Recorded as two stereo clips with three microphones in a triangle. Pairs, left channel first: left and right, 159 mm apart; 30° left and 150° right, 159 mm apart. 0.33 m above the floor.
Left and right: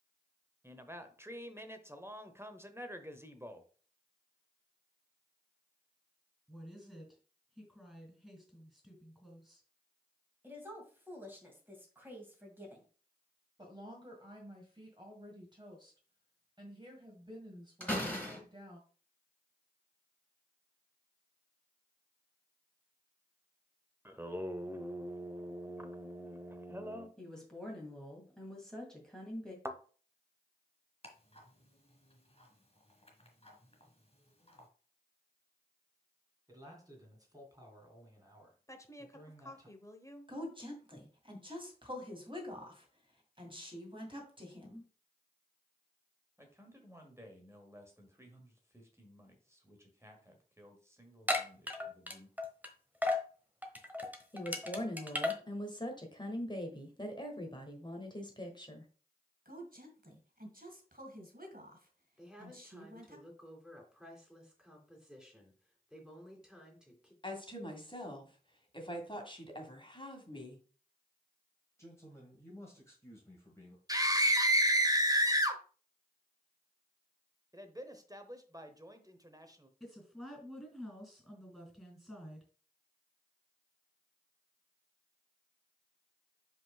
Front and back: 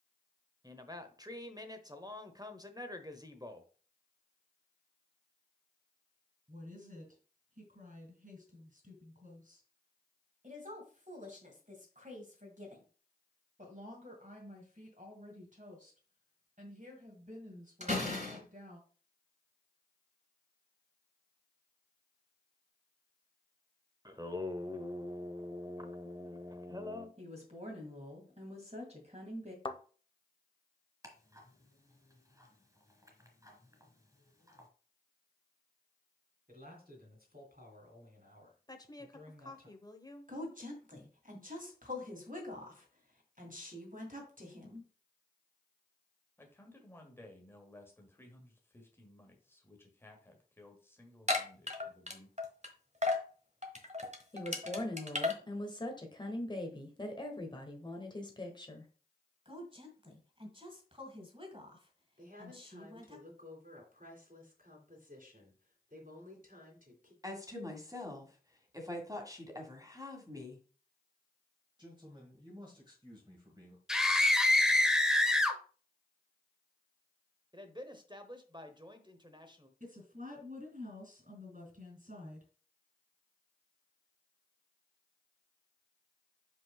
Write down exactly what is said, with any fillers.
In about three minutes, along comes another gazebo. What is it? He cried, hastily stooping close. It is all foolishness, this craze for giving. But longer I my feet already toast, and here have been in this way to take down. Hello. Hello. He was born in Lowell and was such a cunning big... It lasted in its full power only an hour. Fetch me a cup of coffee, will you? Go gently and just pull his wig off. And she went up to him. I counted one day no less than three hundred fifty mice, which a cat had killed single-handed in the room. He was born in Lowell and was such a cunning baby that everybody wanted his picture. Go gently and just pull his wig off. They haven't time to look over a priceless composition. They've only time to... As to myself, if I thought she'd ever have me... Gentlemen, you must excuse me for being... It had been established by Joint International... It's a flat wooden house on the left-hand side.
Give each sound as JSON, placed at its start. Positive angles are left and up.
{"t": 0.6, "sound": "a man speaking", "azimuth_deg": -140, "distance_m": 0.9}
{"t": 6.5, "sound": "a woman speaking", "azimuth_deg": 180, "distance_m": 3.0}
{"t": 10.4, "sound": "a woman speaking", "azimuth_deg": -165, "distance_m": 2.5}
{"t": 13.6, "sound": "a woman speaking", "azimuth_deg": -145, "distance_m": 2.0}
{"t": 17.8, "sound": "a door slam", "azimuth_deg": 170, "distance_m": 2.5}
{"t": 24.1, "sound": "singing", "azimuth_deg": -145, "distance_m": 0.8}
{"t": 27.2, "sound": "a woman speaking", "azimuth_deg": 175, "distance_m": 2.0}
{"t": 29.6, "sound": "a thud", "azimuth_deg": -20, "distance_m": 0.7}
{"t": 31.0, "sound": "ticking", "azimuth_deg": 140, "distance_m": 2.0}
{"t": 36.5, "sound": "a man speaking", "azimuth_deg": -155, "distance_m": 2.5}
{"t": 38.7, "sound": "a woman speaking", "azimuth_deg": 50, "distance_m": 0.9}
{"t": 40.3, "sound": "a woman speaking", "azimuth_deg": -140, "distance_m": 2.5}
{"t": 46.4, "sound": "a man speaking", "azimuth_deg": -30, "distance_m": 1.7}
{"t": 51.3, "sound": "a chime", "azimuth_deg": -165, "distance_m": 1.1}
{"t": 54.3, "sound": "a woman speaking", "azimuth_deg": 60, "distance_m": 1.4}
{"t": 59.5, "sound": "a woman speaking", "azimuth_deg": -100, "distance_m": 2.0}
{"t": 62.2, "sound": "a woman speaking", "azimuth_deg": -175, "distance_m": 3.0}
{"t": 67.2, "sound": "a woman speaking", "azimuth_deg": 145, "distance_m": 1.9}
{"t": 71.8, "sound": "a man speaking", "azimuth_deg": 160, "distance_m": 1.7}
{"t": 73.9, "sound": "a scream", "azimuth_deg": -70, "distance_m": 0.9}
{"t": 77.5, "sound": "a man speaking", "azimuth_deg": -130, "distance_m": 0.9}
{"t": 79.8, "sound": "a woman speaking", "azimuth_deg": 180, "distance_m": 3.5}